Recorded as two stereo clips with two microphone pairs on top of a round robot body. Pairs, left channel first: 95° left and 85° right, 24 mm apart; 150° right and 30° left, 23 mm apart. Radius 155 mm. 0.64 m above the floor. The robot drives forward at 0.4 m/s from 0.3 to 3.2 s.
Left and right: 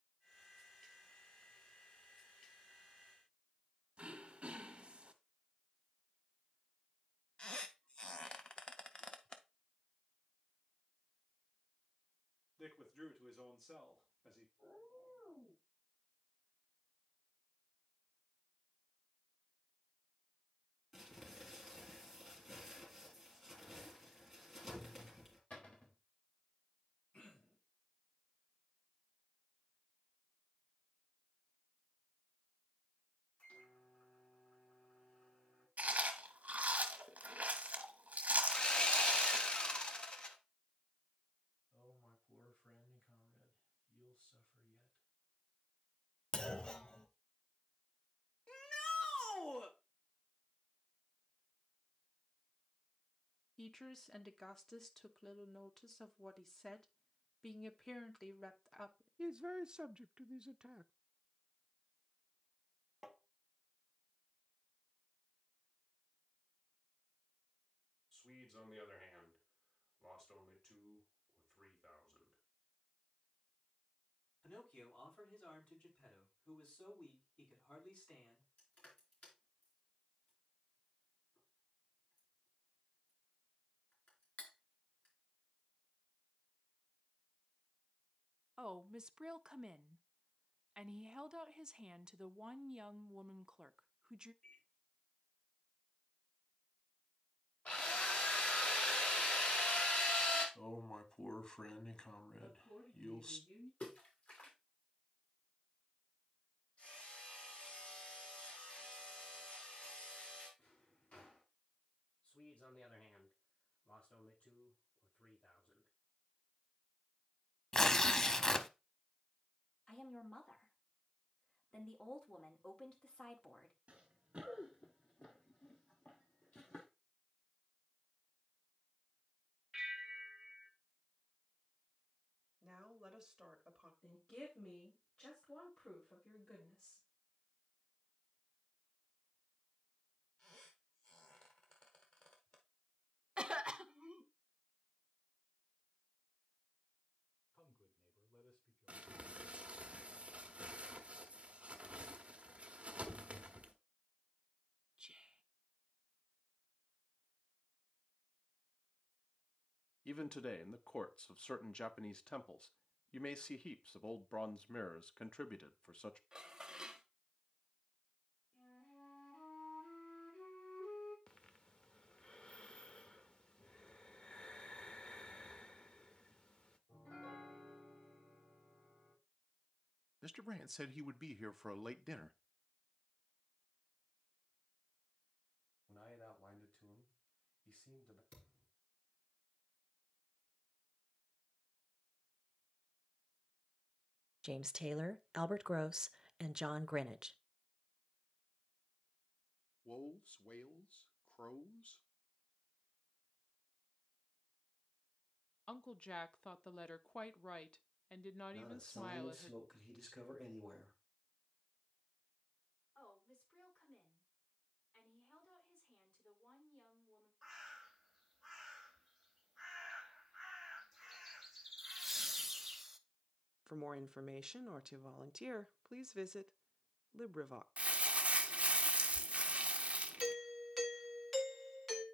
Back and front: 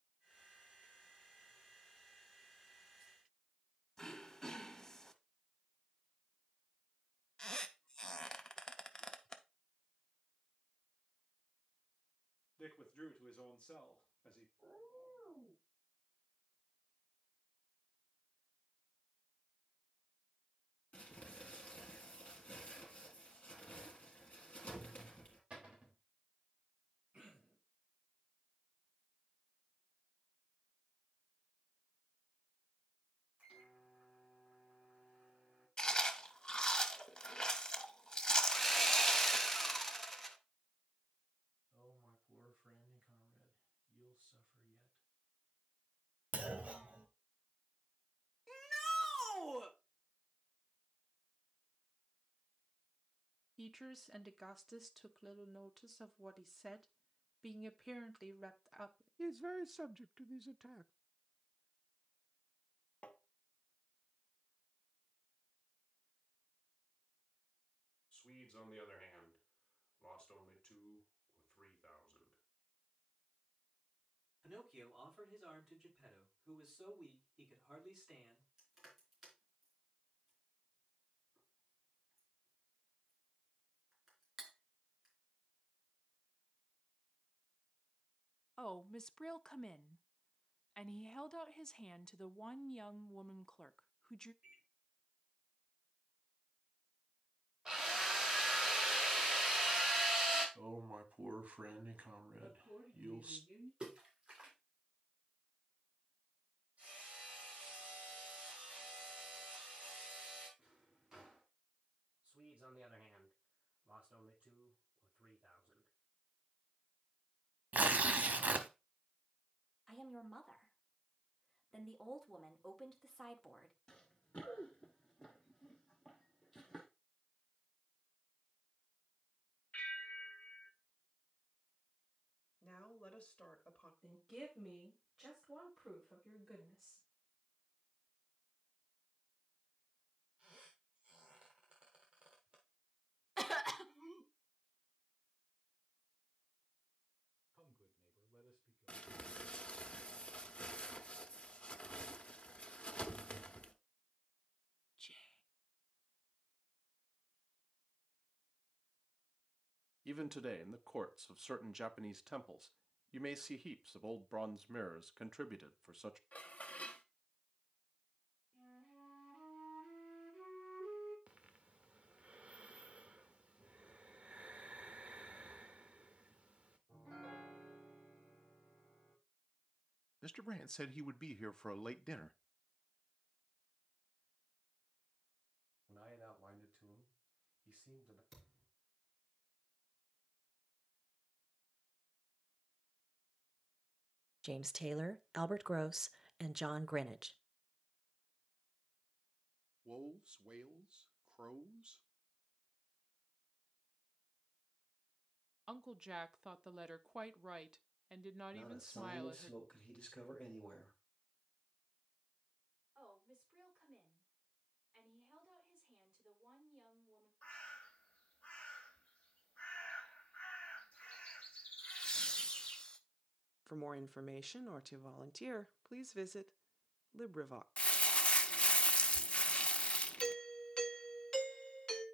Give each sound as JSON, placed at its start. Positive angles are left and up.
{"t": 4.0, "sound": "throat clearing", "azimuth_deg": -105, "distance_m": 1.7}
{"t": 7.4, "sound": "a squeak", "azimuth_deg": 150, "distance_m": 0.6}
{"t": 12.6, "sound": "a man speaking", "azimuth_deg": 175, "distance_m": 1.6}
{"t": 14.6, "sound": "a cat meowing", "azimuth_deg": 75, "distance_m": 4.0}
{"t": 20.9, "sound": "crumpling", "azimuth_deg": 180, "distance_m": 3.0}
{"t": 25.5, "sound": "a cupboard door", "azimuth_deg": 85, "distance_m": 3.5}
{"t": 27.1, "sound": "throat clearing", "azimuth_deg": 80, "distance_m": 5.0}
{"t": 33.4, "sound": "a microwave", "azimuth_deg": 75, "distance_m": 7.0}
{"t": 35.8, "sound": "chewing", "azimuth_deg": -85, "distance_m": 0.8}
{"t": 38.4, "sound": "sawing", "azimuth_deg": 140, "distance_m": 1.1}
{"t": 41.7, "sound": "a man speaking", "azimuth_deg": 80, "distance_m": 6.0}
{"t": 46.3, "sound": "a clunk", "azimuth_deg": 60, "distance_m": 1.3}
{"t": 48.5, "sound": "a shout", "azimuth_deg": 135, "distance_m": 1.9}
{"t": 53.6, "sound": "a woman speaking", "azimuth_deg": 145, "distance_m": 1.1}
{"t": 59.2, "sound": "a man speaking", "azimuth_deg": -80, "distance_m": 0.5}
{"t": 63.0, "sound": "tapping", "azimuth_deg": -165, "distance_m": 0.7}
{"t": 68.1, "sound": "a man speaking", "azimuth_deg": 165, "distance_m": 3.5}
{"t": 74.4, "sound": "a man speaking", "azimuth_deg": 110, "distance_m": 5.0}
{"t": 78.6, "sound": "crushing", "azimuth_deg": 110, "distance_m": 4.0}
{"t": 84.4, "sound": "cutlery clinking", "azimuth_deg": 110, "distance_m": 1.0}
{"t": 88.6, "sound": "a woman speaking", "azimuth_deg": -125, "distance_m": 0.7}
{"t": 94.4, "sound": "a microwave", "azimuth_deg": 70, "distance_m": 6.5}
{"t": 97.7, "sound": "a drill", "azimuth_deg": 105, "distance_m": 2.0}
{"t": 100.5, "sound": "a man speaking", "azimuth_deg": 60, "distance_m": 1.7}
{"t": 102.4, "sound": "a woman speaking", "azimuth_deg": 70, "distance_m": 6.0}
{"t": 103.8, "sound": "a splash", "azimuth_deg": 95, "distance_m": 3.0}
{"t": 106.8, "sound": "hammering", "azimuth_deg": 65, "distance_m": 6.5}
{"t": 110.6, "sound": "a drawer", "azimuth_deg": 105, "distance_m": 2.5}
{"t": 112.2, "sound": "a man speaking", "azimuth_deg": 65, "distance_m": 6.0}
{"t": 117.7, "sound": "tearing paper", "azimuth_deg": 35, "distance_m": 0.8}
{"t": 119.9, "sound": "a woman speaking", "azimuth_deg": 135, "distance_m": 1.9}
{"t": 123.9, "sound": "running footsteps", "azimuth_deg": -70, "distance_m": 0.8}
{"t": 129.7, "sound": "a bell", "azimuth_deg": -170, "distance_m": 1.4}
{"t": 132.6, "sound": "a woman speaking", "azimuth_deg": -165, "distance_m": 1.9}
{"t": 134.0, "sound": "a woman speaking", "azimuth_deg": 125, "distance_m": 3.5}
{"t": 140.4, "sound": "a squeak", "azimuth_deg": 75, "distance_m": 1.1}
{"t": 143.4, "sound": "a cough", "azimuth_deg": -85, "distance_m": 0.9}
{"t": 147.5, "sound": "a man speaking", "azimuth_deg": 95, "distance_m": 6.5}
{"t": 148.9, "sound": "crumpling", "azimuth_deg": -120, "distance_m": 1.0}
{"t": 155.0, "sound": "whispering", "azimuth_deg": -120, "distance_m": 0.6}
{"t": 160.1, "sound": "a man speaking", "azimuth_deg": 120, "distance_m": 0.9}
{"t": 166.3, "sound": "dishes clattering", "azimuth_deg": -150, "distance_m": 0.9}
{"t": 168.5, "sound": "a flute", "azimuth_deg": 95, "distance_m": 3.0}
{"t": 171.3, "sound": "breathing", "azimuth_deg": 70, "distance_m": 1.0}
{"t": 176.9, "sound": "a piano", "azimuth_deg": 100, "distance_m": 6.5}
{"t": 180.2, "sound": "a man speaking", "azimuth_deg": -170, "distance_m": 0.7}
{"t": 185.9, "sound": "a man speaking", "azimuth_deg": 80, "distance_m": 4.0}
{"t": 188.3, "sound": "a thud", "azimuth_deg": 130, "distance_m": 4.0}
{"t": 194.4, "sound": "a woman speaking", "azimuth_deg": -50, "distance_m": 0.7}
{"t": 199.8, "sound": "a man speaking", "azimuth_deg": 90, "distance_m": 0.9}
{"t": 205.7, "sound": "a woman speaking", "azimuth_deg": 105, "distance_m": 0.8}
{"t": 208.5, "sound": "a man speaking", "azimuth_deg": 175, "distance_m": 3.0}
{"t": 212.9, "sound": "a woman speaking", "azimuth_deg": 95, "distance_m": 7.0}
{"t": 217.4, "sound": "a bird", "azimuth_deg": 180, "distance_m": 1.5}
{"t": 221.8, "sound": "laughter", "azimuth_deg": -160, "distance_m": 0.6}
{"t": 223.7, "sound": "a woman speaking", "azimuth_deg": -95, "distance_m": 0.6}
{"t": 227.8, "sound": "crumpling", "azimuth_deg": -110, "distance_m": 0.6}
{"t": 230.2, "sound": "a doorbell", "azimuth_deg": 180, "distance_m": 2.0}